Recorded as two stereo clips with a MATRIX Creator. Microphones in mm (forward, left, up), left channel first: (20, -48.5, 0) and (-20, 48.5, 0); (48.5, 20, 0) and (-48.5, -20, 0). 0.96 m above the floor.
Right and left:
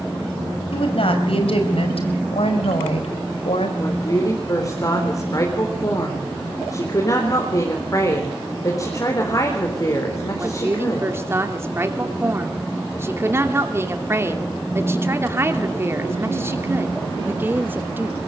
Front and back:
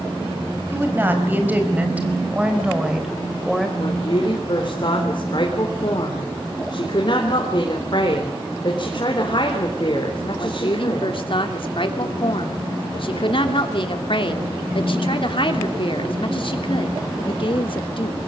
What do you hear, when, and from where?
0.7 s a woman speaking: 90° right, 5 m; by 3.7 s 65° right, 4 m
3.8 s a woman speaking: 15° right, 4 m
10.4 s a woman speaking: 50° left, 2.5 m
17.2 s a woman speaking: 45° left, 1.6 m